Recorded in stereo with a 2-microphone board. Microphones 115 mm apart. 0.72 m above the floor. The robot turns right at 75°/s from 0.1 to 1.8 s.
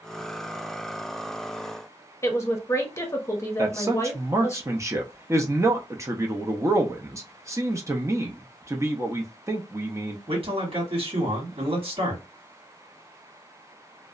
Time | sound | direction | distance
2.2 | a woman speaking | 25° left (ahead or behind) | 0.7 m
3.6 | a man speaking | 25° right (ahead or behind) | 0.5 m
10.3 | a man speaking | 55° right (ahead or behind) | 1.4 m